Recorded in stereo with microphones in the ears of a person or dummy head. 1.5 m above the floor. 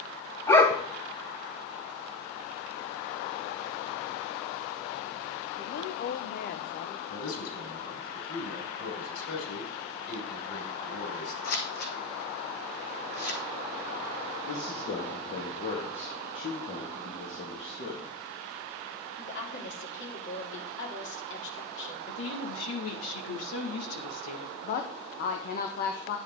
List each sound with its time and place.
0.5 s a dog barking: 20° left (ahead or behind), 2.5 m
5.6 s a woman speaking: 45° left (ahead or behind), 0.6 m
7.1 s a man speaking: 60° left (ahead or behind), 6.5 m
11.4 s scissors: 55° left (ahead or behind), 1.6 m
14.4 s a man speaking: 35° left (ahead or behind), 1.8 m
19.2 s a woman speaking: 75° left (ahead or behind), 3 m
22.1 s a woman speaking: 85° left, 1.7 m
24.6 s a woman speaking: 50° left (ahead or behind), 0.9 m